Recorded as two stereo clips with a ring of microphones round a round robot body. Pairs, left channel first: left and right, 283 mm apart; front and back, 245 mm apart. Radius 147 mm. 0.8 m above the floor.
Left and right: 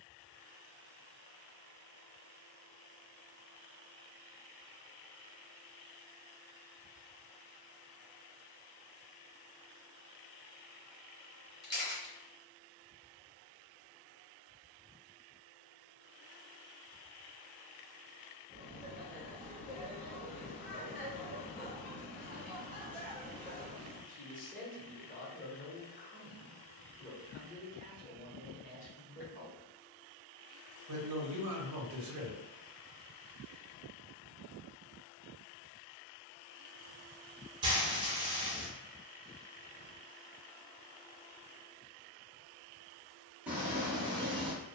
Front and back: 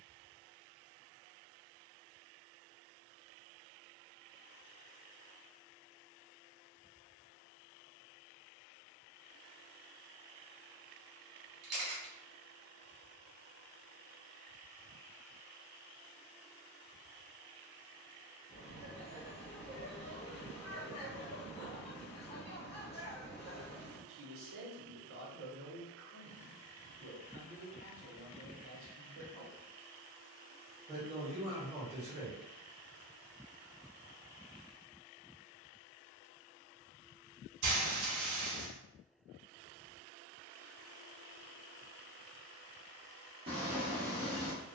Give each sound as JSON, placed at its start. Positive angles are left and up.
{"t": 11.6, "sound": "a camera shutter", "azimuth_deg": 165, "distance_m": 1.1}
{"t": 18.5, "sound": "laughter", "azimuth_deg": 55, "distance_m": 1.3}
{"t": 24.1, "sound": "a man speaking", "azimuth_deg": 150, "distance_m": 1.0}
{"t": 30.9, "sound": "a man speaking", "azimuth_deg": -105, "distance_m": 0.9}
{"t": 37.6, "sound": "frying", "azimuth_deg": -165, "distance_m": 0.7}
{"t": 43.5, "sound": "footsteps", "azimuth_deg": -165, "distance_m": 0.8}